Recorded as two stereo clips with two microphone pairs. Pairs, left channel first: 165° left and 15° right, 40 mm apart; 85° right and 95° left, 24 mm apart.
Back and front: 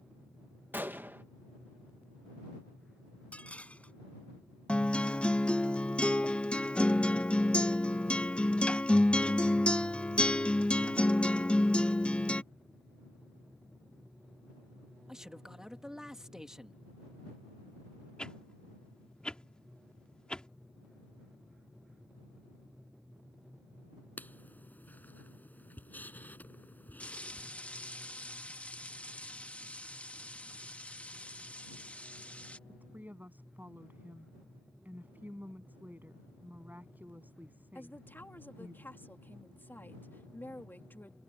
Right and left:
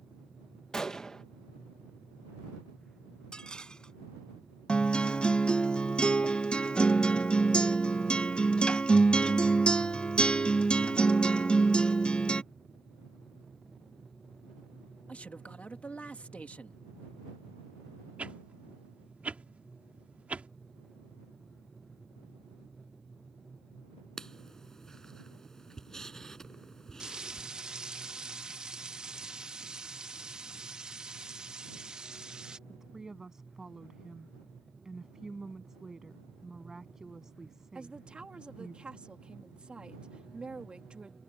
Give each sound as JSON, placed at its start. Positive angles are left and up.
{"t": 0.7, "sound": "a gunshot", "azimuth_deg": -25}
{"t": 3.3, "sound": "dishes clattering", "azimuth_deg": -140}
{"t": 4.7, "sound": "a guitar", "azimuth_deg": -130}
{"t": 15.1, "sound": "a man speaking", "azimuth_deg": -90}
{"t": 18.2, "sound": "a whoosh", "azimuth_deg": 100}
{"t": 24.2, "sound": "writing", "azimuth_deg": -155}
{"t": 27.0, "sound": "frying", "azimuth_deg": 130}
{"t": 32.7, "sound": "a woman speaking", "azimuth_deg": 25}
{"t": 37.8, "sound": "a woman speaking", "azimuth_deg": 135}